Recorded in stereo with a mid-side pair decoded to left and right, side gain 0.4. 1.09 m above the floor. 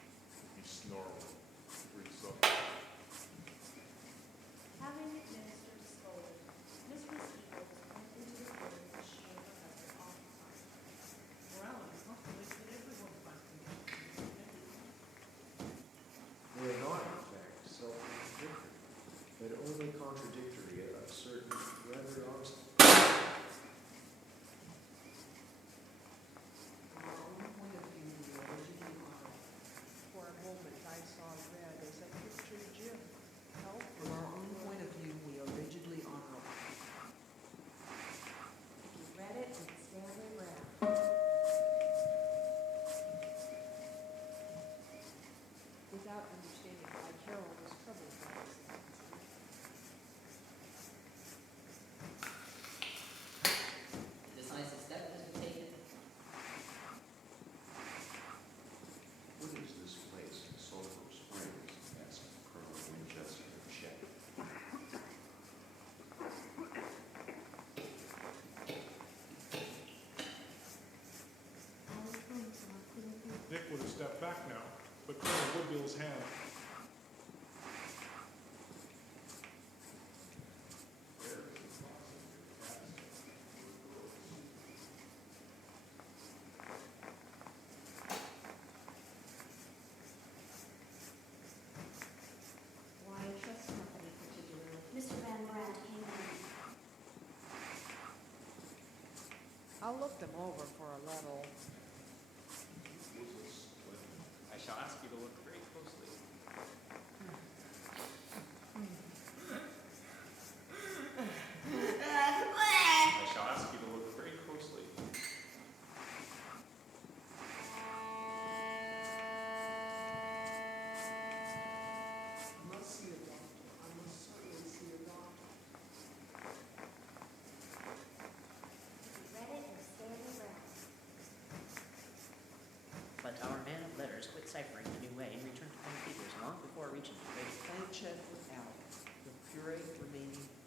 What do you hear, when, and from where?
0.6 s a man speaking: 35° left, 1.2 m
2.4 s a clap: 60° right, 0.6 m
4.8 s a woman speaking: 45° left, 1.6 m
11.5 s a man speaking: 30° left, 1.2 m
13.9 s a finger snap: 45° right, 2.5 m
16.5 s a man speaking: 35° right, 1.4 m
21.5 s crushing: 65° right, 1.3 m
26.9 s a woman speaking: 45° left, 1.9 m
30.1 s a woman speaking: 5° right, 1.2 m
34.0 s a woman speaking: 10° left, 1.2 m
38.8 s a woman speaking: 5° right, 1.6 m
40.8 s a guitar: 50° left, 1.0 m
45.9 s a woman speaking: 15° right, 0.7 m
52.2 s chewing: 45° left, 1.2 m
54.3 s a man speaking: 65° right, 1.9 m
59.4 s a man speaking: 60° right, 1.3 m
64.0 s a cough: 65° left, 0.6 m
67.8 s ticking: 25° right, 1.8 m
71.9 s a woman speaking: 55° left, 0.8 m
73.5 s a man speaking: straight ahead, 0.8 m
75.2 s crushing: 50° left, 3.5 m
81.2 s a man speaking: 65° left, 2.5 m
88.1 s dishes clattering: 50° left, 0.6 m
93.0 s a woman speaking: 15° left, 1.1 m
94.9 s a woman speaking: straight ahead, 3.5 m
99.8 s a woman speaking: 35° right, 0.5 m
102.9 s a man speaking: 30° right, 1.0 m
104.5 s a man speaking: 30° left, 0.9 m
107.2 s crying: 45° right, 0.9 m
113.2 s a man speaking: 45° right, 1.6 m
115.1 s a clink: 55° right, 1.7 m
117.5 s a violin: 65° left, 3 m
122.6 s a woman speaking: 55° right, 1.6 m
129.1 s a woman speaking: straight ahead, 2.5 m
133.2 s a man speaking: 15° left, 1.0 m
137.6 s a woman speaking: 50° left, 1.0 m